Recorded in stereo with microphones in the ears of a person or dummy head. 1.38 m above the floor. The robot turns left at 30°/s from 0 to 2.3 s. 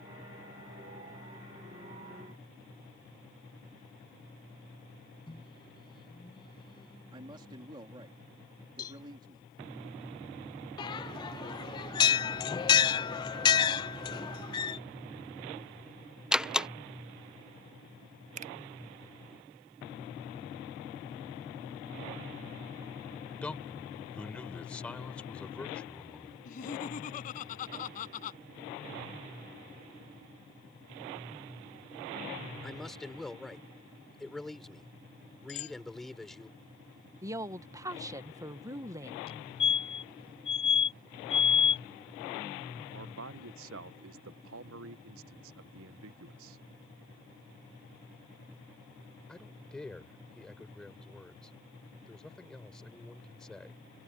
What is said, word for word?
I must and will write. It relieves me. Duncan, who knew that silence was a virtue among us. I must and will write. It relieves me. Read and believe as you... The old passion for ruling. Our body itself is the palmary instance of the ambiguous. I don't dare, he echoed Graham's words. There's nothing else anyone can say.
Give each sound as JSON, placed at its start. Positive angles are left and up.
{"t": 5.3, "sound": "a microwave", "side_deg": 25}
{"t": 7.1, "sound": "a man speaking", "side_deg": -25}
{"t": 8.8, "sound": "a cowbell", "side_deg": 25}
{"t": 10.8, "sound": "a bell", "side_deg": 20}
{"t": 16.3, "sound": "a door slam", "side_deg": -5}
{"t": 18.4, "sound": "a finger snap", "side_deg": -35}
{"t": 23.4, "sound": "a man speaking", "side_deg": 5}
{"t": 26.4, "sound": "laughter", "side_deg": 50}
{"t": 32.6, "sound": "a man speaking", "side_deg": 0}
{"t": 35.5, "sound": "a clink", "side_deg": 65}
{"t": 37.2, "sound": "a woman speaking", "side_deg": -15}
{"t": 39.3, "sound": "a fire alarm", "side_deg": 35}
{"t": 42.9, "sound": "a man speaking", "side_deg": -80}
{"t": 49.3, "sound": "a man speaking", "side_deg": 5}